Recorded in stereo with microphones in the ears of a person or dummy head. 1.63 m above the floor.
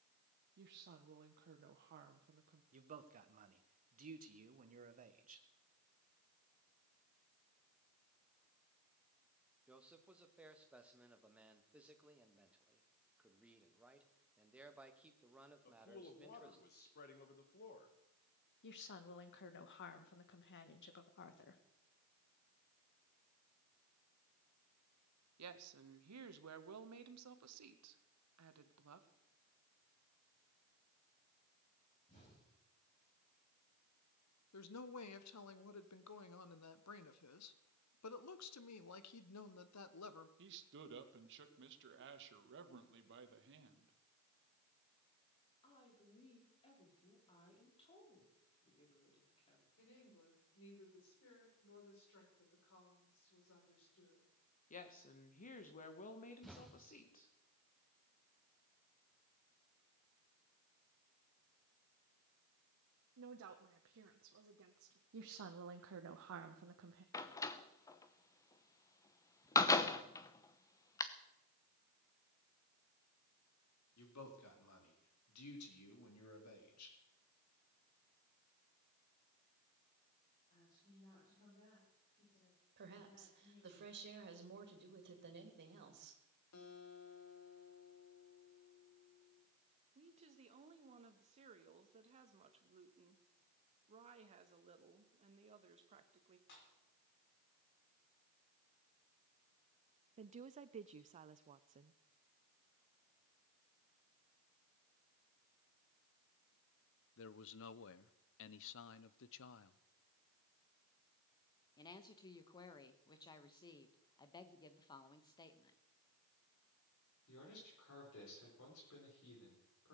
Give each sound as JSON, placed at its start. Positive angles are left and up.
{"t": 0.6, "sound": "a woman speaking", "side_deg": -55, "distance_m": 0.8}
{"t": 2.7, "sound": "a man speaking", "side_deg": -35, "distance_m": 1.3}
{"t": 9.7, "sound": "a man speaking", "side_deg": 0, "distance_m": 1.7}
{"t": 15.7, "sound": "a man speaking", "side_deg": 55, "distance_m": 2.0}
{"t": 18.6, "sound": "a woman speaking", "side_deg": 65, "distance_m": 1.7}
{"t": 25.4, "sound": "a woman speaking", "side_deg": -85, "distance_m": 1.6}
{"t": 32.1, "sound": "an explosion", "side_deg": 45, "distance_m": 9.0}
{"t": 34.5, "sound": "a woman speaking", "side_deg": 85, "distance_m": 1.3}
{"t": 40.4, "sound": "a man speaking", "side_deg": -65, "distance_m": 1.8}
{"t": 45.6, "sound": "a woman speaking", "side_deg": 35, "distance_m": 5.0}
{"t": 49.8, "sound": "a woman speaking", "side_deg": 75, "distance_m": 6.0}
{"t": 54.7, "sound": "a woman speaking", "side_deg": 45, "distance_m": 1.8}
{"t": 56.4, "sound": "an explosion", "side_deg": 5, "distance_m": 1.6}
{"t": 63.2, "sound": "a woman speaking", "side_deg": -60, "distance_m": 1.5}
{"t": 65.1, "sound": "a woman speaking", "side_deg": -60, "distance_m": 1.2}
{"t": 67.1, "sound": "a door slam", "side_deg": 25, "distance_m": 1.0}
{"t": 74.0, "sound": "a man speaking", "side_deg": 80, "distance_m": 3.5}
{"t": 80.5, "sound": "a woman speaking", "side_deg": 45, "distance_m": 7.5}
{"t": 82.8, "sound": "a woman speaking", "side_deg": -45, "distance_m": 3.0}
{"t": 86.5, "sound": "a guitar", "side_deg": 80, "distance_m": 3.0}
{"t": 90.0, "sound": "a woman speaking", "side_deg": -30, "distance_m": 1.6}
{"t": 96.5, "sound": "a pop", "side_deg": 65, "distance_m": 5.0}
{"t": 100.2, "sound": "a woman speaking", "side_deg": -30, "distance_m": 0.6}
{"t": 107.2, "sound": "a man speaking", "side_deg": 60, "distance_m": 0.9}
{"t": 111.8, "sound": "a woman speaking", "side_deg": 30, "distance_m": 1.2}
{"t": 117.3, "sound": "a man speaking", "side_deg": 80, "distance_m": 5.0}